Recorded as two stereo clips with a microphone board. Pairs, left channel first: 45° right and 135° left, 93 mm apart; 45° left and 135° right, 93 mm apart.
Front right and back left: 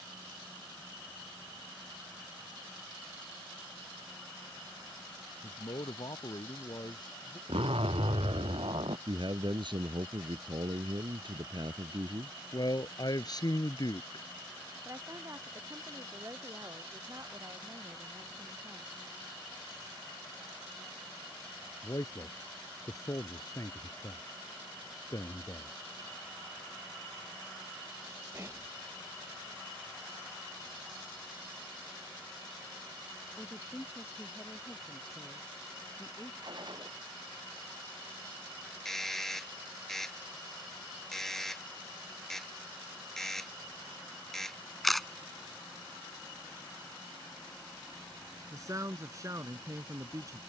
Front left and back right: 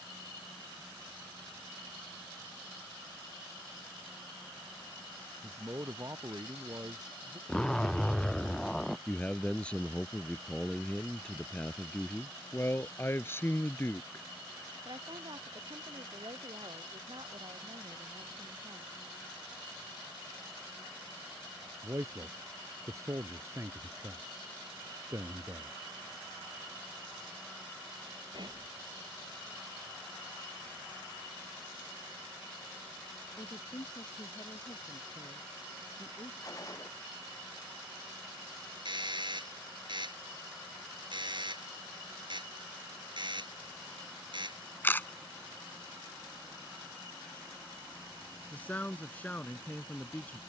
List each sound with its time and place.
5.4 s a man speaking: 75° right; by 7.4 s 90° right
7.5 s a zipper: 130° left
9.1 s a man speaking: 120° left
12.5 s a man speaking: 15° right
14.8 s a woman speaking: 170° right
21.8 s a man speaking: 85° right
28.3 s whispering: 165° right
33.4 s a woman speaking: 20° left
36.4 s a gunshot: 95° left
38.9 s a doorbell: 130° right
44.8 s a camera shutter: 40° left
48.5 s a man speaking: 110° left